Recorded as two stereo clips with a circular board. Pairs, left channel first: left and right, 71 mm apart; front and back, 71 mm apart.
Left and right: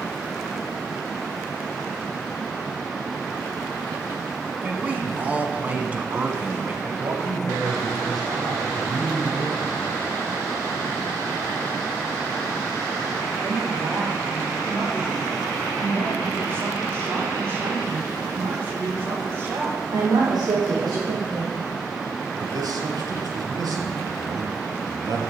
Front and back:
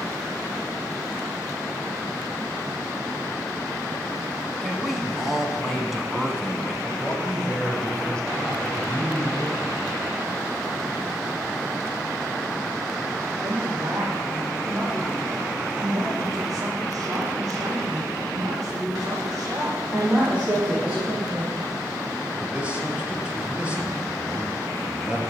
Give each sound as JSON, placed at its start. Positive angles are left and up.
{"t": 4.6, "sound": "a man speaking", "azimuth_deg": -100, "distance_m": 1.8}
{"t": 6.8, "sound": "a man speaking", "azimuth_deg": -80, "distance_m": 5.5}
{"t": 13.4, "sound": "a woman speaking", "azimuth_deg": -140, "distance_m": 8.0}
{"t": 19.9, "sound": "a woman speaking", "azimuth_deg": -105, "distance_m": 6.5}
{"t": 22.4, "sound": "a man speaking", "azimuth_deg": -105, "distance_m": 4.0}